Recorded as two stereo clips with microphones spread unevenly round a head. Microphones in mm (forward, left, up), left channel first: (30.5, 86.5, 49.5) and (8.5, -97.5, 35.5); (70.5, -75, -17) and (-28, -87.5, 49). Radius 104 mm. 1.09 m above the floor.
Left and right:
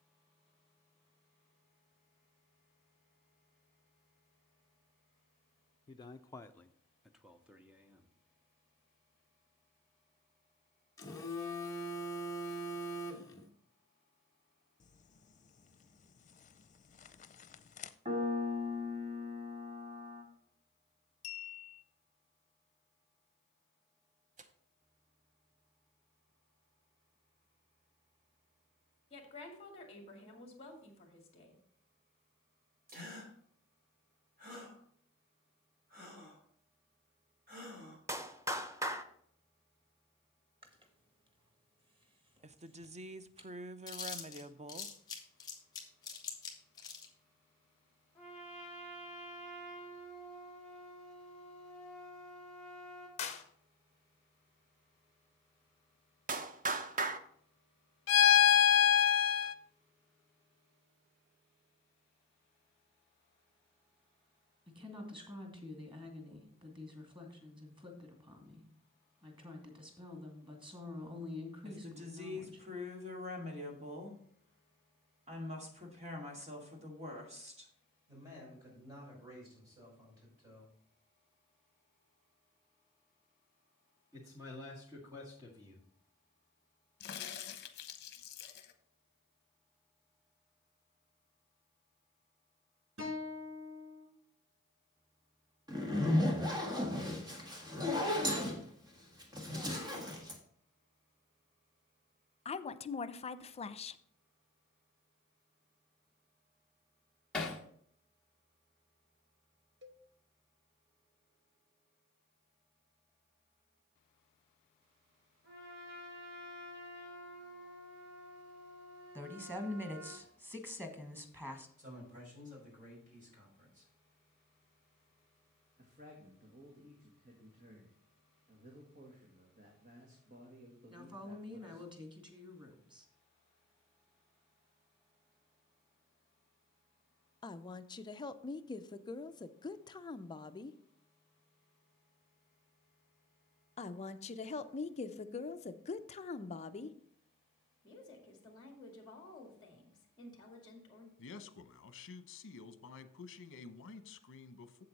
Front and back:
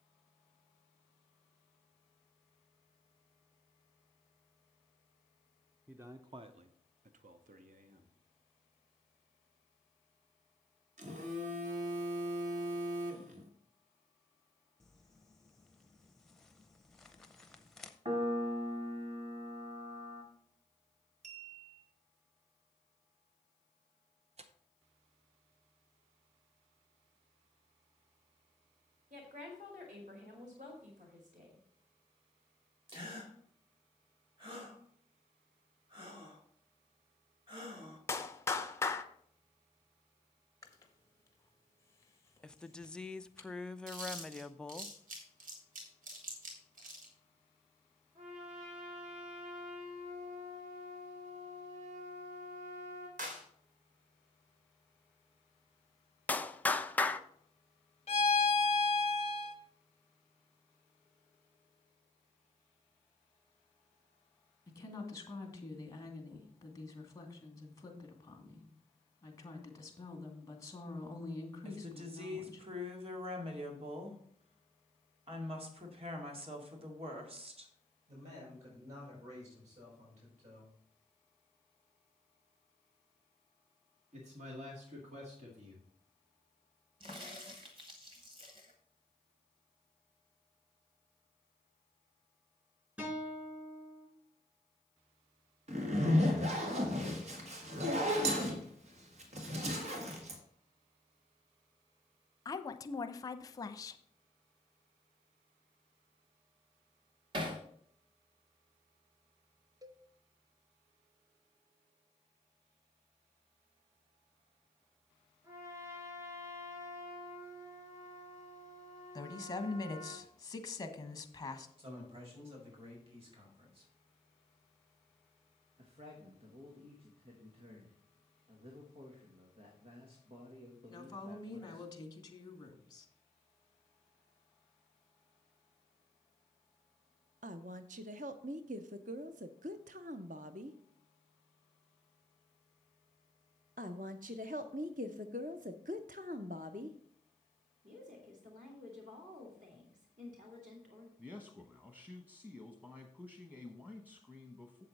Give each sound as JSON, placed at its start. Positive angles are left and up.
{"t": 5.9, "sound": "a man speaking", "azimuth_deg": 40, "distance_m": 0.5}
{"t": 11.0, "sound": "a phone buzzing", "azimuth_deg": 160, "distance_m": 1.1}
{"t": 14.8, "sound": "crumpling", "azimuth_deg": 50, "distance_m": 0.6}
{"t": 18.1, "sound": "a piano", "azimuth_deg": -155, "distance_m": 1.7}
{"t": 21.2, "sound": "a clink", "azimuth_deg": 145, "distance_m": 0.6}
{"t": 24.4, "sound": "tearing paper", "azimuth_deg": -135, "distance_m": 0.8}
{"t": 29.1, "sound": "a woman speaking", "azimuth_deg": 145, "distance_m": 2.5}
{"t": 32.9, "sound": "a gasp", "azimuth_deg": -145, "distance_m": 4.0}
{"t": 38.1, "sound": "a clap", "azimuth_deg": -25, "distance_m": 0.8}
{"t": 40.6, "sound": "chewing", "azimuth_deg": -35, "distance_m": 1.5}
{"t": 42.4, "sound": "a woman speaking", "azimuth_deg": -50, "distance_m": 0.6}
{"t": 43.9, "sound": "chewing", "azimuth_deg": 155, "distance_m": 1.8}
{"t": 48.1, "sound": "a trumpet", "azimuth_deg": 170, "distance_m": 2.5}
{"t": 53.2, "sound": "a clap", "azimuth_deg": 140, "distance_m": 1.2}
{"t": 56.3, "sound": "a clap", "azimuth_deg": -55, "distance_m": 0.7}
{"t": 58.1, "sound": "a violin", "azimuth_deg": 75, "distance_m": 0.5}
{"t": 64.7, "sound": "a woman speaking", "azimuth_deg": -35, "distance_m": 2.5}
{"t": 71.7, "sound": "a woman speaking", "azimuth_deg": -155, "distance_m": 2.0}
{"t": 78.1, "sound": "a man speaking", "azimuth_deg": -160, "distance_m": 5.5}
{"t": 84.1, "sound": "a man speaking", "azimuth_deg": -170, "distance_m": 2.0}
{"t": 87.0, "sound": "a crack", "azimuth_deg": 115, "distance_m": 1.0}
{"t": 93.0, "sound": "a guitar", "azimuth_deg": -105, "distance_m": 5.0}
{"t": 95.7, "sound": "a zipper", "azimuth_deg": -165, "distance_m": 1.7}
{"t": 102.5, "sound": "a woman speaking", "azimuth_deg": 25, "distance_m": 0.6}
{"t": 107.3, "sound": "hammering", "azimuth_deg": 170, "distance_m": 1.2}
{"t": 109.8, "sound": "a cowbell", "azimuth_deg": -130, "distance_m": 0.7}
{"t": 115.4, "sound": "a trumpet", "azimuth_deg": -130, "distance_m": 3.5}
{"t": 119.2, "sound": "a woman speaking", "azimuth_deg": -20, "distance_m": 1.3}
{"t": 121.8, "sound": "a man speaking", "azimuth_deg": -150, "distance_m": 5.0}
{"t": 125.8, "sound": "a man speaking", "azimuth_deg": -140, "distance_m": 1.6}
{"t": 130.9, "sound": "a woman speaking", "azimuth_deg": -35, "distance_m": 2.5}
{"t": 137.4, "sound": "a woman speaking", "azimuth_deg": 150, "distance_m": 0.5}
{"t": 143.8, "sound": "a woman speaking", "azimuth_deg": 140, "distance_m": 0.5}
{"t": 147.8, "sound": "a woman speaking", "azimuth_deg": 155, "distance_m": 2.0}
{"t": 151.2, "sound": "a man speaking", "azimuth_deg": 100, "distance_m": 0.8}